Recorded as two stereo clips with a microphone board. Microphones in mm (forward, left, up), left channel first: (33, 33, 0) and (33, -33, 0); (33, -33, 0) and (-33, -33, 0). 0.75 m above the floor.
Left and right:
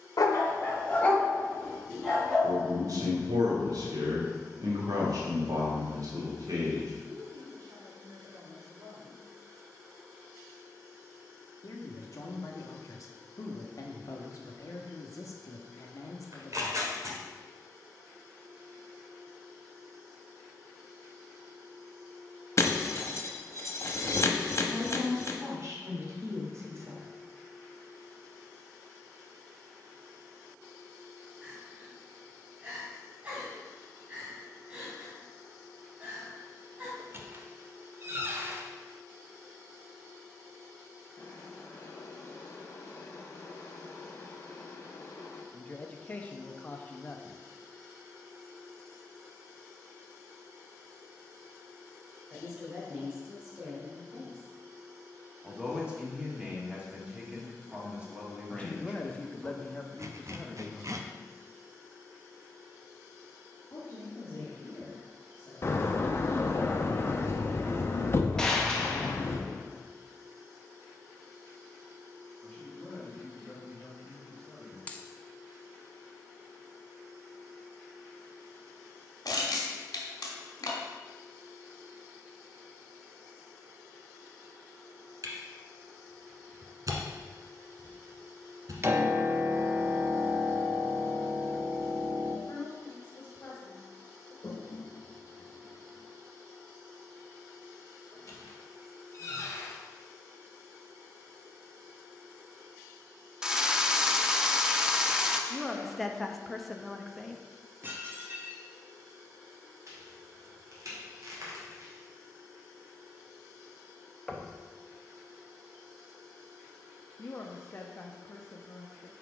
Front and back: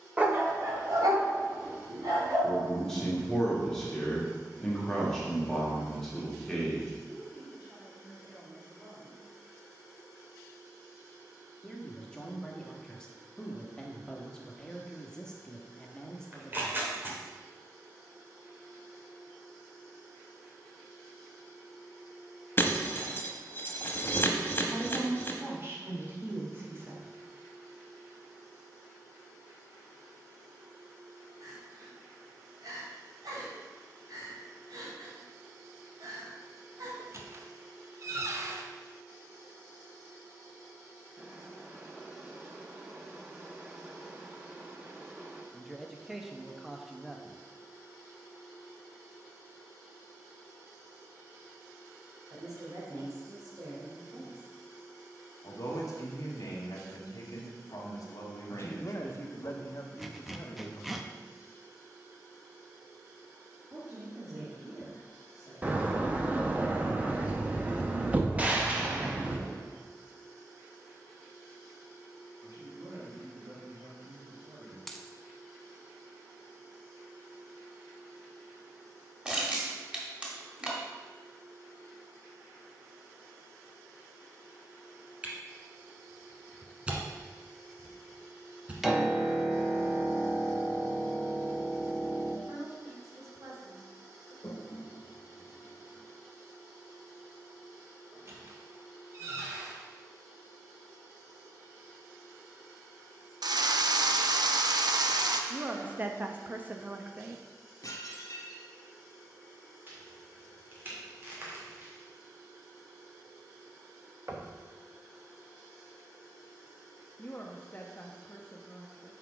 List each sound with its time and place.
0.2 s a dog barking: 110° left, 1.0 m; by 2.5 s straight behind, 3.5 m
2.4 s a man speaking: 85° right, 2.5 m
7.0 s a woman speaking: 105° right, 2 m
11.6 s a man speaking: 75° left, 1.1 m
16.3 s tearing paper: 120° right, 1.3 m
22.6 s breaking glass: 50° left, 0.9 m
24.6 s a woman speaking: 130° right, 1.8 m
31.4 s crying: 160° right, 2.5 m
37.0 s a squeak: 140° right, 0.7 m
41.2 s boiling: 120° left, 1.0 m
45.5 s a man speaking: 100° left, 0.5 m
52.3 s a woman speaking: 165° right, 2.5 m
55.4 s a man speaking: 20° right, 1.6 m
58.5 s a man speaking: 25° left, 0.8 m
60.0 s a zipper: 95° right, 0.5 m
63.7 s a woman speaking: 130° left, 1.9 m
65.6 s a door slam: 120° left, 0.7 m
68.4 s a gunshot: 155° left, 0.9 m
72.4 s a man speaking: 160° left, 3 m
74.9 s a dropped coin: 80° left, 0.6 m
79.2 s crushing: 105° left, 1.4 m
85.2 s a camera shutter: 110° right, 1.4 m
88.8 s a piano: 95° right, 0.7 m
92.5 s a woman speaking: 145° left, 1.9 m
94.4 s a toilet flushing: 40° left, 0.8 m
98.1 s a squeak: 130° left, 1.1 m
103.4 s a drill: 170° right, 0.5 m
105.5 s a woman speaking: straight behind, 0.5 m
107.8 s dishes clattering: 35° right, 1.0 m
109.9 s a crack: 125° right, 2 m
114.3 s knocking: 165° left, 0.7 m
117.2 s a woman speaking: 45° left, 0.5 m